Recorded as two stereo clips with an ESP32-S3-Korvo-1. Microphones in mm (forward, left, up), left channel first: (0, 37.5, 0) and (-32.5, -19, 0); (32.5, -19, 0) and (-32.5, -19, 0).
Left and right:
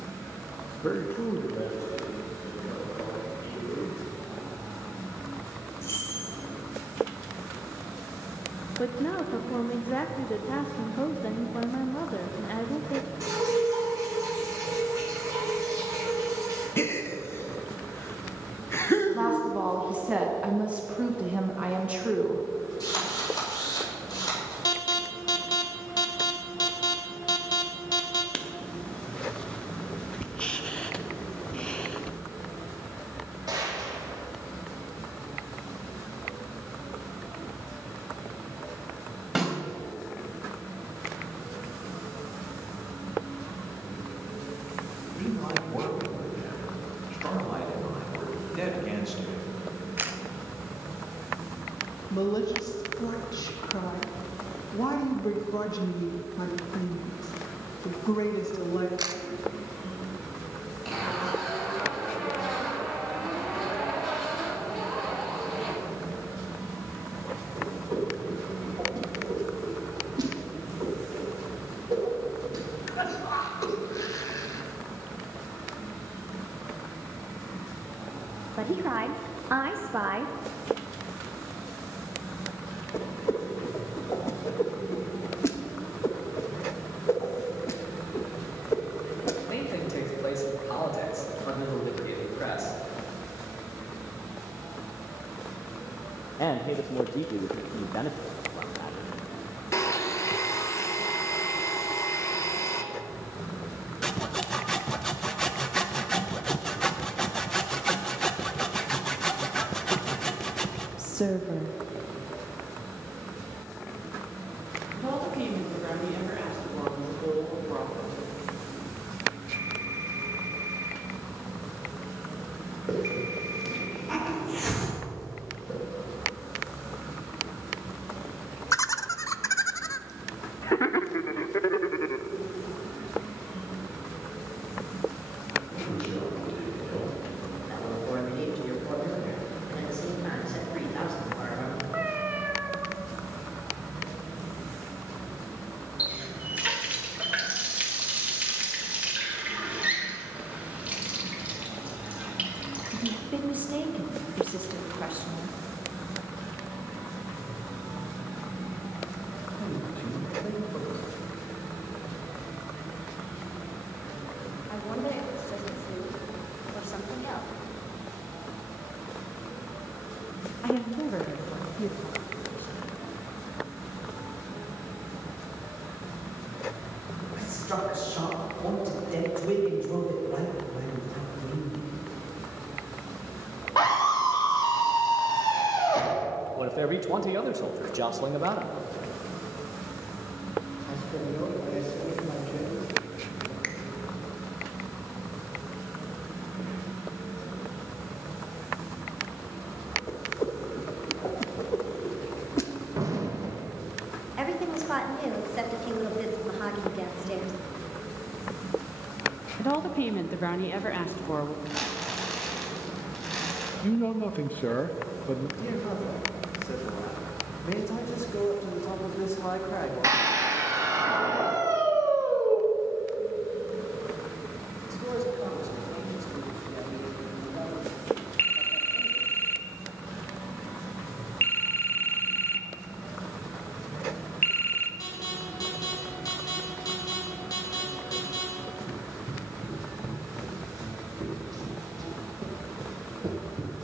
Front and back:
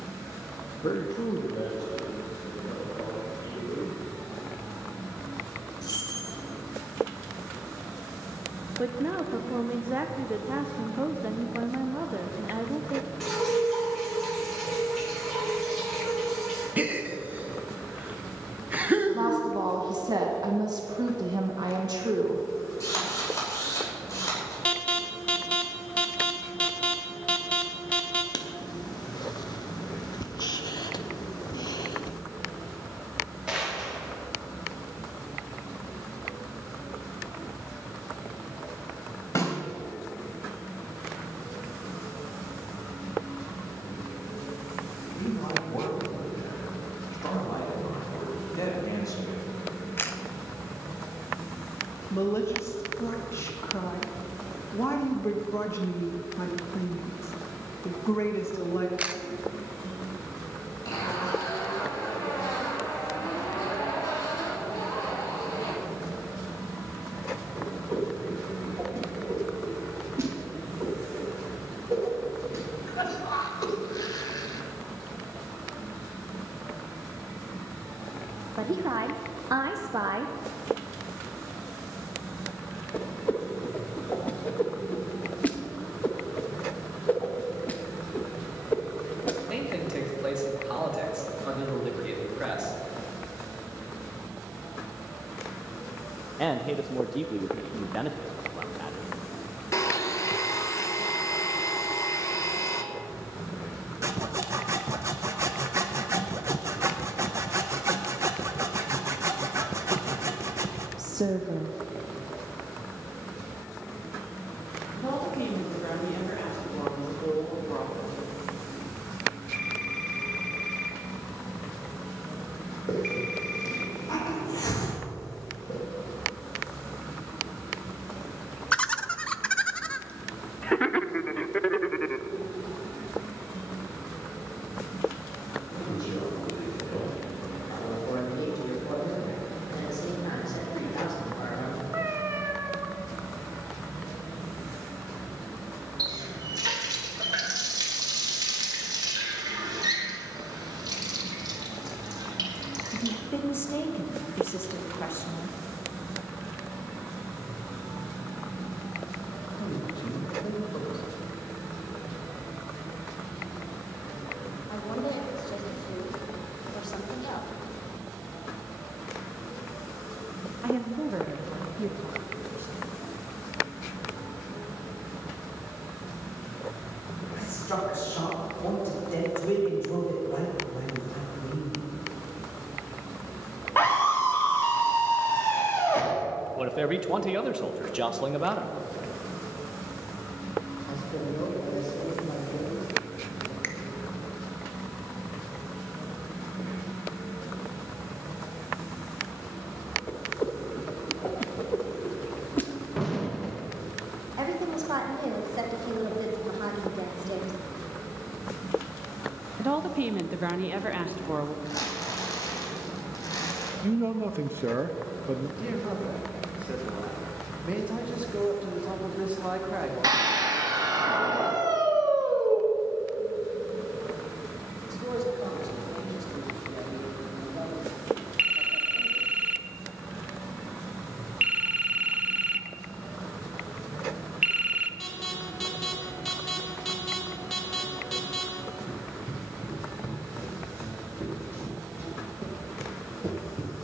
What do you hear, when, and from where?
0.8 s a man speaking: 15° right, 0.7 m; by 3.9 s 30° left, 5 m
5.8 s keys jangling: 10° left, 3.5 m
8.8 s a woman speaking: 120° left, 0.8 m
13.2 s dripping: 85° right, 6 m
16.8 s a gasp: 115° left, 1.0 m
19.1 s a woman speaking: 170° left, 1.6 m
22.8 s a drill: 45° left, 5.5 m
24.6 s an alarm: 70° left, 1.4 m
28.3 s writing: 15° right, 0.9 m
33.5 s a gunshot: 105° right, 3 m
39.4 s a snare drum: 35° right, 2.5 m
45.1 s a man speaking: 35° right, 3 m
50.0 s a camera shutter: 60° right, 0.9 m
52.1 s a woman speaking: 45° left, 1.4 m
59.0 s a camera shutter: 110° right, 0.8 m
60.9 s a zipper: 30° right, 5.5 m
67.5 s a whoosh: 130° right, 2.5 m
72.9 s a cough: 25° left, 1.8 m
78.6 s a woman speaking: 170° right, 0.7 m
82.9 s a whoosh: 55° left, 1.0 m
89.5 s a man speaking: 100° left, 3 m
96.4 s a man speaking: 90° left, 0.6 m
99.7 s a blender: 30° left, 0.9 m
104.0 s sawing: 140° left, 1.0 m
111.0 s a woman speaking: 160° left, 0.8 m
115.0 s a woman speaking: 55° right, 2.5 m
119.5 s a phone ringing: 85° right, 1.6 m
122.9 s a hiss: 30° right, 3 m
128.7 s laughter: 65° left, 0.6 m
135.7 s a man speaking: 20° right, 5 m
137.7 s a man speaking: 15° right, 4.5 m
141.9 s a cat meowing: 170° right, 1.0 m
146.0 s a running tap: 170° left, 2 m
152.9 s a woman speaking: 55° right, 1.5 m
159.6 s a man speaking: 5° right, 2.5 m
164.7 s a woman speaking: 5° left, 1.6 m
170.6 s a woman speaking: 120° left, 0.8 m
177.4 s a man speaking: 60° right, 6 m
183.8 s a scream: 55° left, 3 m
186.6 s a man speaking: 105° right, 1.0 m
190.9 s a man speaking: 15° right, 2.5 m
193.6 s a finger snap: 10° left, 0.7 m
200.1 s a whoosh: 50° left, 0.9 m
202.9 s an explosion: 90° right, 1.6 m
204.4 s a woman speaking: 160° left, 1.8 m
209.6 s a woman speaking: 115° left, 0.7 m
211.7 s crumpling: 25° right, 3 m
213.8 s a man speaking: 125° left, 0.7 m
215.6 s a man speaking: 110° left, 1.9 m
220.0 s a scream: 160° right, 2.5 m
224.9 s a man speaking: 155° right, 2.5 m
228.4 s a phone ringing: 110° left, 0.7 m
235.0 s an alarm: 85° left, 3 m
238.9 s running footsteps: 120° right, 5.5 m; by 243.8 s 130° right, 2.5 m